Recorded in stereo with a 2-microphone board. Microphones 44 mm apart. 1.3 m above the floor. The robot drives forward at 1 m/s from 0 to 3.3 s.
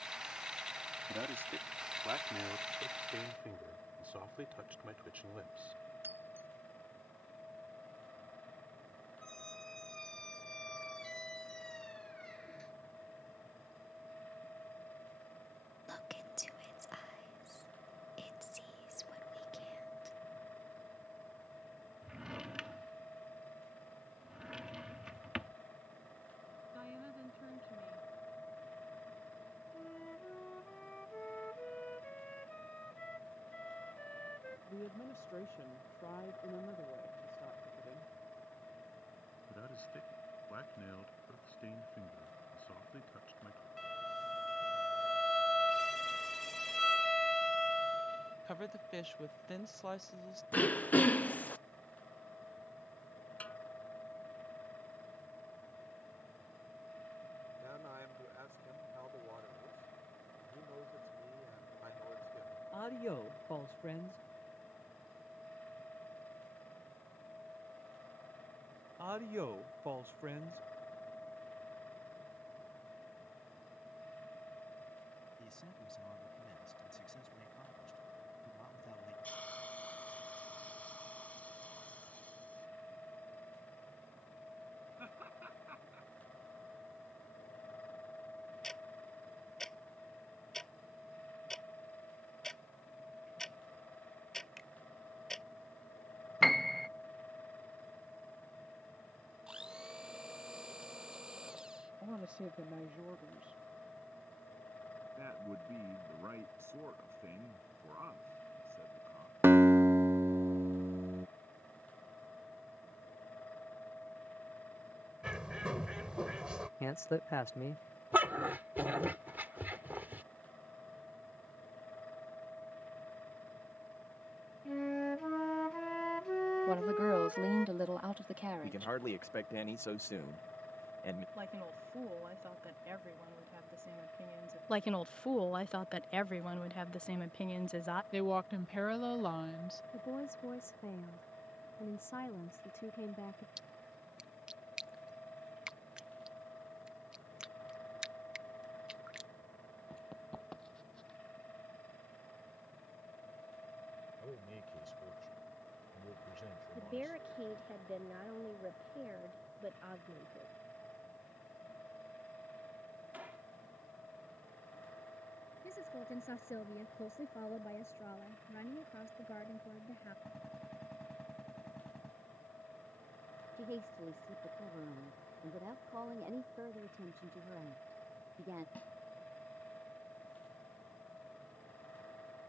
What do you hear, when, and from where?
1.1 s a man speaking: 60° right (ahead or behind); by 5.8 s 35° right (ahead or behind)
6.0 s breaking glass: 55° right (ahead or behind)
9.2 s a squeak: 15° left (ahead or behind)
15.9 s whispering: 5° right (ahead or behind)
22.0 s a drawer: 15° right (ahead or behind)
26.7 s a woman speaking: 40° right (ahead or behind)
29.7 s a flute: 30° left (ahead or behind)
34.7 s a woman speaking: 70° left (ahead or behind)
39.5 s a man speaking: 35° left (ahead or behind)
43.8 s a violin: 5° left (ahead or behind)
48.5 s a woman speaking: 5° right (ahead or behind)
50.5 s throat clearing: 35° left (ahead or behind)
53.4 s a snare drum: 35° left (ahead or behind)
57.6 s a man speaking: 70° right (ahead or behind)
62.7 s a man speaking: 55° left (ahead or behind)
69.0 s a man speaking: 60° right (ahead or behind)
75.4 s a man speaking: 15° left (ahead or behind)
79.2 s a hiss: 35° left (ahead or behind)
85.0 s laughter: 45° right (ahead or behind)
88.6 s ticking: 10° left (ahead or behind)
94.6 s a finger snap: 5° left (ahead or behind)
96.4 s a piano: 5° left (ahead or behind)
99.5 s a blender: 20° right (ahead or behind)
102.0 s a woman speaking: 30° right (ahead or behind)
105.2 s a man speaking: 70° right (ahead or behind)
109.4 s a guitar: 60° right (ahead or behind)
115.2 s a bird: 20° right (ahead or behind)
116.8 s a man speaking: 70° left (ahead or behind)
118.1 s a dog barking: 45° right (ahead or behind)
124.7 s a flute: 15° left (ahead or behind)
126.7 s a woman speaking: 35° right (ahead or behind)
128.6 s a man speaking: 75° left (ahead or behind)
131.3 s a woman speaking: 80° right
134.7 s a woman speaking: 20° left (ahead or behind)
138.1 s a woman speaking: 5° left (ahead or behind)
139.9 s a woman speaking: 65° left (ahead or behind)
143.6 s a splash: 20° right (ahead or behind)
149.9 s running footsteps: 20° left (ahead or behind); by 151.2 s 15° left (ahead or behind)
154.2 s a man speaking: centre (ahead or behind)
156.8 s a woman speaking: 30° right (ahead or behind)
163.1 s a gunshot: 40° right (ahead or behind)
165.6 s a woman speaking: 90° left
170.2 s a gunshot: 5° left (ahead or behind)
173.6 s a woman speaking: 75° right (ahead or behind)
178.8 s a snare drum: 35° left (ahead or behind)